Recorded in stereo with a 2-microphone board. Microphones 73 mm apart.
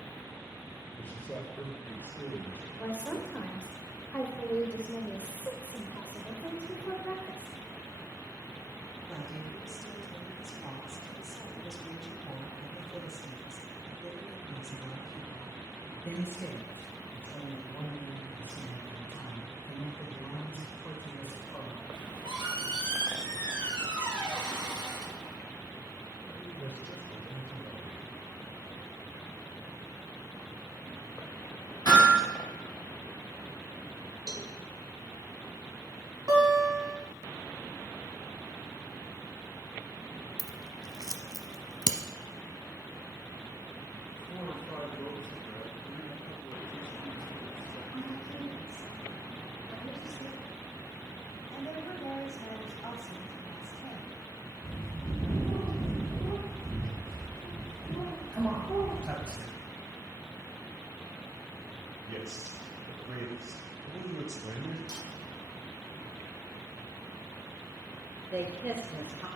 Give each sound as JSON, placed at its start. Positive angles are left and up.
{"t": 1.0, "sound": "a man speaking", "side_deg": 25, "distance_m": 1.2}
{"t": 2.8, "sound": "a woman speaking", "side_deg": 20, "distance_m": 0.9}
{"t": 9.1, "sound": "a woman speaking", "side_deg": -5, "distance_m": 2.0}
{"t": 16.1, "sound": "a man speaking", "side_deg": 30, "distance_m": 1.3}
{"t": 21.9, "sound": "a squeak", "side_deg": -80, "distance_m": 3.0}
{"t": 26.3, "sound": "a man speaking", "side_deg": -25, "distance_m": 1.5}
{"t": 31.9, "sound": "hammering", "side_deg": 50, "distance_m": 4.5}
{"t": 34.3, "sound": "a cowbell", "side_deg": -55, "distance_m": 0.9}
{"t": 36.3, "sound": "a guitar", "side_deg": -60, "distance_m": 2.5}
{"t": 40.4, "sound": "scissors", "side_deg": -60, "distance_m": 0.6}
{"t": 44.1, "sound": "a man speaking", "side_deg": 30, "distance_m": 4.0}
{"t": 47.9, "sound": "a woman speaking", "side_deg": 5, "distance_m": 3.0}
{"t": 51.5, "sound": "a woman speaking", "side_deg": 45, "distance_m": 1.6}
{"t": 54.6, "sound": "a bird", "side_deg": 25, "distance_m": 4.0}
{"t": 58.3, "sound": "a man speaking", "side_deg": -15, "distance_m": 2.5}
{"t": 62.1, "sound": "a man speaking", "side_deg": -45, "distance_m": 1.2}
{"t": 64.9, "sound": "a snare drum", "side_deg": 50, "distance_m": 4.5}
{"t": 68.3, "sound": "a woman speaking", "side_deg": -25, "distance_m": 0.9}